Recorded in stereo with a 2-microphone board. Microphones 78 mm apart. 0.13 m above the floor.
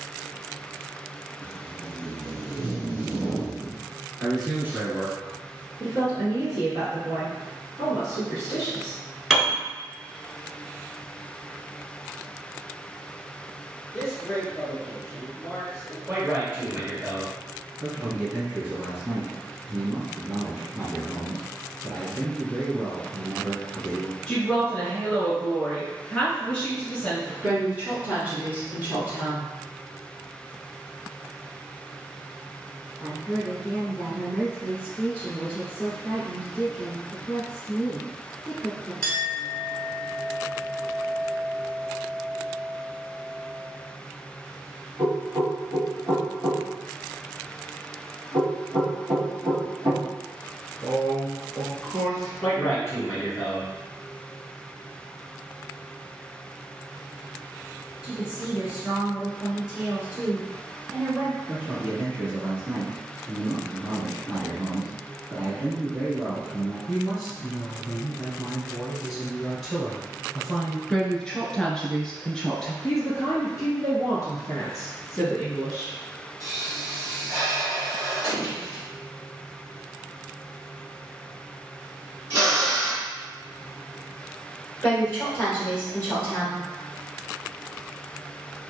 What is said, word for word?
I resumed my work. He felt uneasy about the boy, almost superstitious. This great publication marks an Quite right, too, my dear fellow. First of all, the event here till last night, and you must acknowledge, my dear Holmes, that I acquainted you very well on the matter of the... Jude Wells in a halo of glory, half wishing to descend from grand with Chalktown Julius in Chalktown. I've heard again that her earthly screeching which had so frightened Dick and perplexed me. It perplexed. Oh, of course. Quite right, too, my dear fellow. You could see their strong little pointed tails, too. And her web... First of all, the adventures of last night, and you must acknowledge, my dear Holmes, that I acquainted you very well on that. You must know, then, that my boy is in the artillery. A fine... Bred with Chalktown chilies in Chalktown. He's the kind of king they want in France, said the English. Bred with Chalktown chilies in Chalktown.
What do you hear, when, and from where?
1.4 s tape being pulled: 20° right (ahead or behind), 0.9 m
4.2 s a man speaking: 5° left (ahead or behind), 1.1 m
5.8 s a woman speaking: 30° right (ahead or behind), 1.7 m
9.3 s a piano: 5° right (ahead or behind), 1.0 m
13.9 s a man speaking: 15° left (ahead or behind), 1.7 m
16.1 s a man speaking: 20° right (ahead or behind), 2.0 m
17.8 s a man speaking: 10° right (ahead or behind), 1.4 m
24.3 s a woman speaking: 15° left (ahead or behind), 1.7 m
27.4 s a woman speaking: 20° right (ahead or behind), 1.4 m
33.0 s a woman speaking: 25° left (ahead or behind), 1.3 m
39.0 s a clink: 20° left (ahead or behind), 0.9 m
45.0 s knocking: 45° right (ahead or behind), 1.6 m
50.8 s a man speaking: 15° left (ahead or behind), 1.0 m
52.4 s a man speaking: 30° left (ahead or behind), 1.6 m
58.0 s a woman speaking: 10° right (ahead or behind), 1.3 m
61.5 s a man speaking: 20° right (ahead or behind), 1.4 m
66.9 s a man speaking: centre (ahead or behind), 1.2 m
70.9 s a woman speaking: 10° left (ahead or behind), 1.6 m
72.8 s a woman speaking: 30° left (ahead or behind), 1.2 m
76.4 s a pop: 40° right (ahead or behind), 1.7 m
82.3 s a drill: 30° right (ahead or behind), 1.6 m
84.8 s a woman speaking: 25° left (ahead or behind), 1.5 m